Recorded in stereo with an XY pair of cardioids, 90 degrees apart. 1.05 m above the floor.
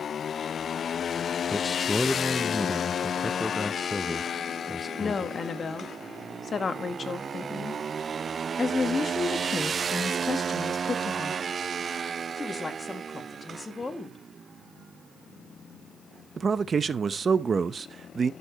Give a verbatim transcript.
Extraordinary meeting at the Petrograd Silver. No, Annabelle, said Aunt Rachel, thinking. As was usually the case when his question was put to her. She was like some prophetess of old. The provocation was so gross, the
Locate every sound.
1.5 s a man speaking: 10° left, 0.7 m
5.0 s a woman speaking: 40° left, 1.5 m
8.6 s a woman speaking: 30° left, 1.4 m
12.4 s a woman speaking: 20° left, 2.0 m
16.4 s a man speaking: 50° right, 0.8 m